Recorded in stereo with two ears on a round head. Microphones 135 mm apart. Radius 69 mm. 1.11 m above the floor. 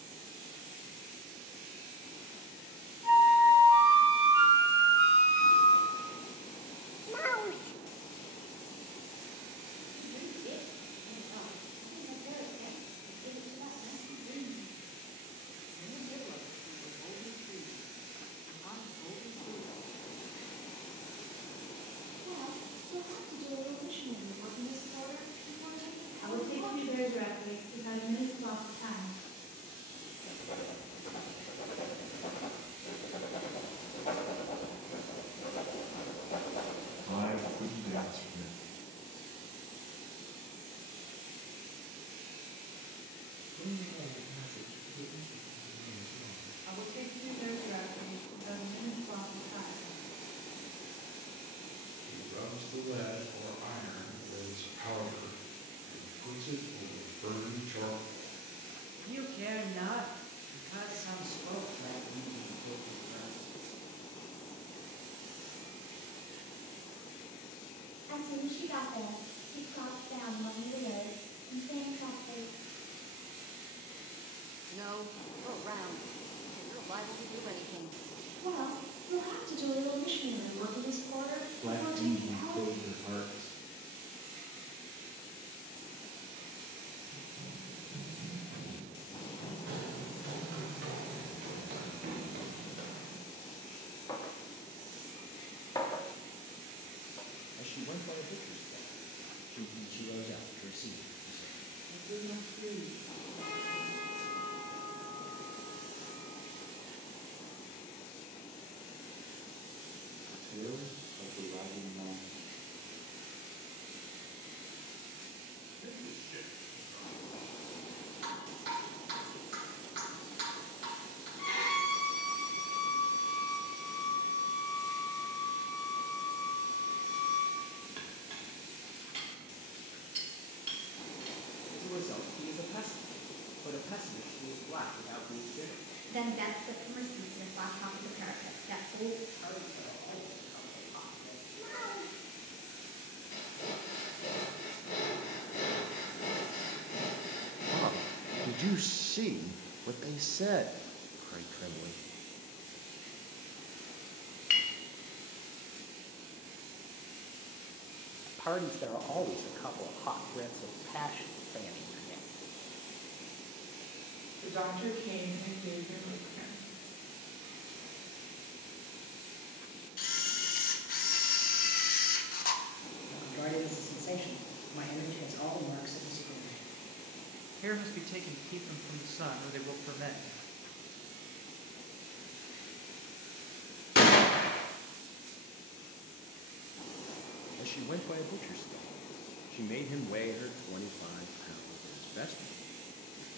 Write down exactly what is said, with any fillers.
I will take you there directly. We got a minute to walk to town. I couldn't answer him. I will take you there directly. We got a minute to walk to town. He rubs the lead or iron with his powder and puts it over burning charcoal. You care not, because some spoke like me before the world. As soon as she got there, he plopped down along the road and ran across the... No, go around. You're liable to do anything. Well, you'll have to do a little missionary work in this quarter before taking it home. Filled their hearts. As she went by a butcher's shop, she, she rose out to receive it, she said. I did not see. Tale of the Lagging Man. Take this shit. To herself, he was a pessimist, but a pessimist who was black without being bitter. Then Beth slipped from her seat to the flat top of the parapet, stepped forward. Parties are always a colorful possibility. No! Mom, did you see what they said? Cried Trembling. At parties there are always a couple of hot breaths of passion fanning your neck. The doctor came and gave him Robican. Anxiety is a sensation. My energy has all the marks of a supermarket. Care must be taken to keep them from the sun, or they will ferment. As she went by a butcher's stall, she made him weigh her twenty-five pounds in his vestment.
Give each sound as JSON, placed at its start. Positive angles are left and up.
{"t": 3.0, "sound": "a flute", "side_deg": -15, "distance_m": 3.5}
{"t": 7.1, "sound": "a child speaking", "side_deg": 10, "distance_m": 0.5}
{"t": 9.9, "sound": "a woman speaking", "side_deg": -70, "distance_m": 4.5}
{"t": 15.7, "sound": "a woman speaking", "side_deg": 15, "distance_m": 2.0}
{"t": 22.2, "sound": "a woman speaking", "side_deg": -45, "distance_m": 1.5}
{"t": 26.2, "sound": "a woman speaking", "side_deg": 65, "distance_m": 3.5}
{"t": 30.3, "sound": "writing", "side_deg": 40, "distance_m": 1.1}
{"t": 37.0, "sound": "a man speaking", "side_deg": -85, "distance_m": 4.5}
{"t": 43.5, "sound": "a man speaking", "side_deg": -55, "distance_m": 5.0}
{"t": 46.6, "sound": "a woman speaking", "side_deg": -60, "distance_m": 4.0}
{"t": 52.1, "sound": "a man speaking", "side_deg": -80, "distance_m": 3.0}
{"t": 59.0, "sound": "a man speaking", "side_deg": -55, "distance_m": 1.7}
{"t": 61.8, "sound": "a man speaking", "side_deg": -70, "distance_m": 3.5}
{"t": 68.1, "sound": "a woman speaking", "side_deg": 70, "distance_m": 3.5}
{"t": 74.7, "sound": "a woman speaking", "side_deg": -20, "distance_m": 0.8}
{"t": 78.4, "sound": "a woman speaking", "side_deg": -75, "distance_m": 4.5}
{"t": 81.6, "sound": "a man speaking", "side_deg": -30, "distance_m": 2.5}
{"t": 87.1, "sound": "running footsteps", "side_deg": -40, "distance_m": 3.0}
{"t": 94.1, "sound": "a clink", "side_deg": 25, "distance_m": 1.2}
{"t": 97.6, "sound": "a man speaking", "side_deg": 40, "distance_m": 1.1}
{"t": 99.8, "sound": "a man speaking", "side_deg": 60, "distance_m": 1.0}
{"t": 101.9, "sound": "a woman speaking", "side_deg": -60, "distance_m": 4.0}
{"t": 103.4, "sound": "a trumpet", "side_deg": 65, "distance_m": 4.0}
{"t": 110.3, "sound": "a man speaking", "side_deg": -35, "distance_m": 2.0}
{"t": 115.8, "sound": "a man speaking", "side_deg": -70, "distance_m": 3.5}
{"t": 118.2, "sound": "dripping", "side_deg": -80, "distance_m": 5.5}
{"t": 121.4, "sound": "a violin", "side_deg": 75, "distance_m": 2.5}
{"t": 128.0, "sound": "a clink", "side_deg": -40, "distance_m": 1.6}
{"t": 131.7, "sound": "a man speaking", "side_deg": 30, "distance_m": 0.9}
{"t": 136.1, "sound": "a woman speaking", "side_deg": -50, "distance_m": 1.9}
{"t": 139.2, "sound": "a man speaking", "side_deg": 85, "distance_m": 2.5}
{"t": 141.6, "sound": "a child speaking", "side_deg": 10, "distance_m": 3.0}
{"t": 143.3, "sound": "breathing", "side_deg": 60, "distance_m": 2.5}
{"t": 147.7, "sound": "a man speaking", "side_deg": -60, "distance_m": 0.6}
{"t": 154.5, "sound": "a clink", "side_deg": 50, "distance_m": 0.6}
{"t": 158.3, "sound": "a man speaking", "side_deg": 10, "distance_m": 0.9}
{"t": 164.4, "sound": "a woman speaking", "side_deg": -85, "distance_m": 5.5}
{"t": 170.0, "sound": "a camera shutter", "side_deg": 60, "distance_m": 0.7}
{"t": 173.1, "sound": "a man speaking", "side_deg": 70, "distance_m": 2.0}
{"t": 177.6, "sound": "a man speaking", "side_deg": -65, "distance_m": 1.2}
{"t": 183.9, "sound": "a gunshot", "side_deg": 65, "distance_m": 1.3}
{"t": 187.6, "sound": "a man speaking", "side_deg": 60, "distance_m": 0.7}